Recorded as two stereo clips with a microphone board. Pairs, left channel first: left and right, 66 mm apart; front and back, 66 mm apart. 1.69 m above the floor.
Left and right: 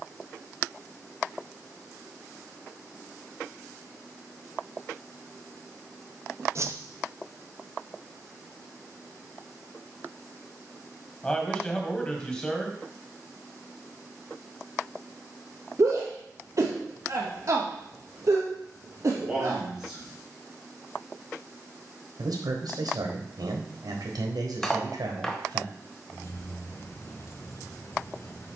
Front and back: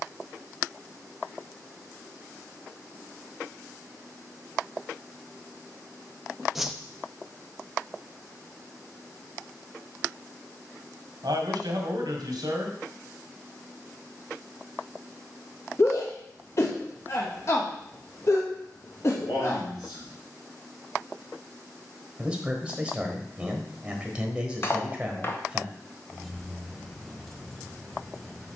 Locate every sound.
6.5 s a whoosh: 95° right, 0.6 m
11.2 s a man speaking: 160° left, 1.8 m
15.8 s a shout: 50° right, 1.1 m
19.1 s a man speaking: 10° right, 3.5 m
22.2 s a man speaking: 95° right, 1.2 m
24.6 s cutlery clinking: 10° left, 0.9 m
26.1 s keys jangling: 85° left, 0.9 m